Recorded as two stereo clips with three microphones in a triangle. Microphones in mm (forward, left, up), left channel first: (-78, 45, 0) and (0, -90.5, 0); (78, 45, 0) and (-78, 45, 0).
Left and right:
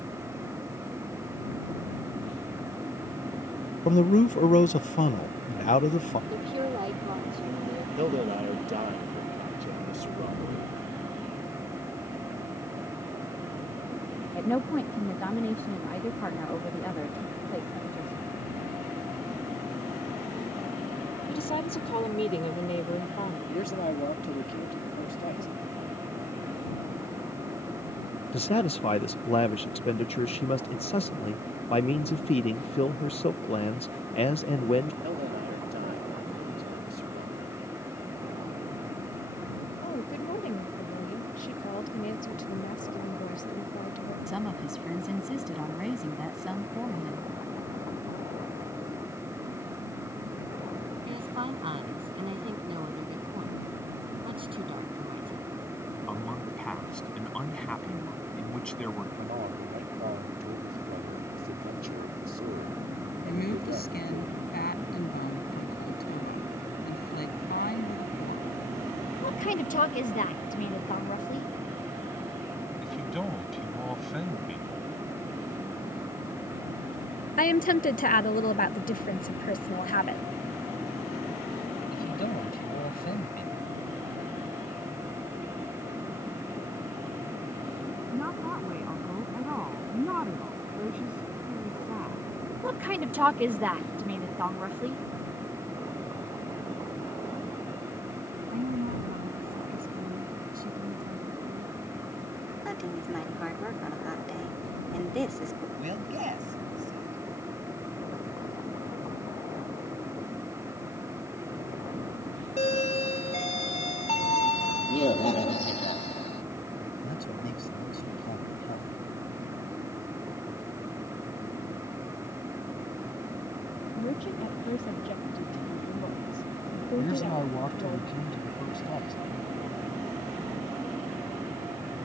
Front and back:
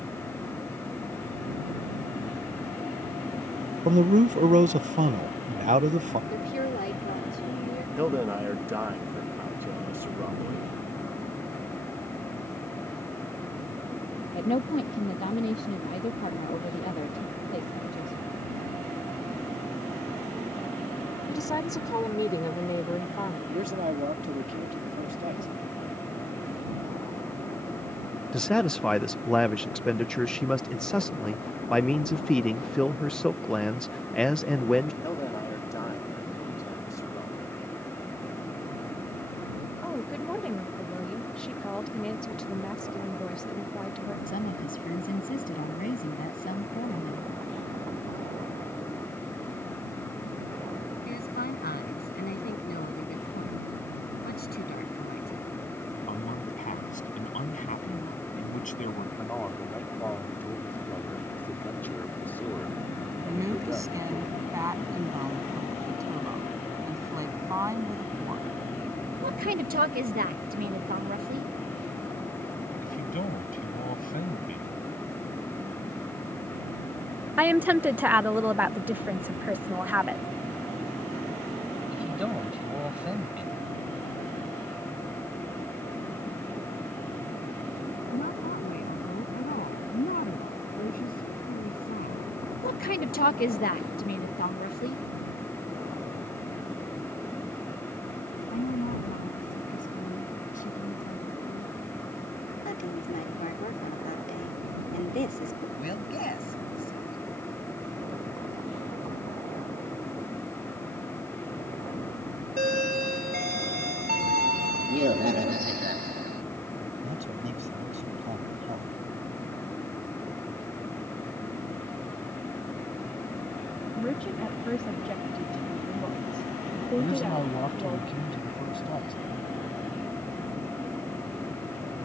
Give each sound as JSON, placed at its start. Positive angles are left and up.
{"t": 3.9, "sound": "a man speaking", "azimuth_deg": 150}
{"t": 6.3, "sound": "a woman speaking", "azimuth_deg": -5}
{"t": 8.0, "sound": "a man speaking", "azimuth_deg": -105}
{"t": 14.3, "sound": "a woman speaking", "azimuth_deg": 45}
{"t": 21.3, "sound": "a woman speaking", "azimuth_deg": 65}
{"t": 23.5, "sound": "a man speaking", "azimuth_deg": 145}
{"t": 28.3, "sound": "a man speaking", "azimuth_deg": 85}
{"t": 35.0, "sound": "a man speaking", "azimuth_deg": -70}
{"t": 39.8, "sound": "a woman speaking", "azimuth_deg": 85}
{"t": 44.3, "sound": "a woman speaking", "azimuth_deg": 25}
{"t": 51.0, "sound": "a woman speaking", "azimuth_deg": -5}
{"t": 56.1, "sound": "a man speaking", "azimuth_deg": 35}
{"t": 59.2, "sound": "a man speaking", "azimuth_deg": -80}
{"t": 63.2, "sound": "a woman speaking", "azimuth_deg": 110}
{"t": 69.2, "sound": "a woman speaking", "azimuth_deg": 155}
{"t": 72.8, "sound": "a man speaking", "azimuth_deg": 30}
{"t": 77.4, "sound": "a woman speaking", "azimuth_deg": 100}
{"t": 81.9, "sound": "a man speaking", "azimuth_deg": 100}
{"t": 88.1, "sound": "a woman speaking", "azimuth_deg": 20}
{"t": 92.6, "sound": "a woman speaking", "azimuth_deg": 20}
{"t": 98.5, "sound": "a woman speaking", "azimuth_deg": -35}
{"t": 102.7, "sound": "a woman speaking", "azimuth_deg": 30}
{"t": 105.8, "sound": "a man speaking", "azimuth_deg": -20}
{"t": 112.6, "sound": "a doorbell", "azimuth_deg": 165}
{"t": 117.0, "sound": "a man speaking", "azimuth_deg": 135}
{"t": 123.9, "sound": "a woman speaking", "azimuth_deg": 85}
{"t": 127.0, "sound": "a man speaking", "azimuth_deg": 55}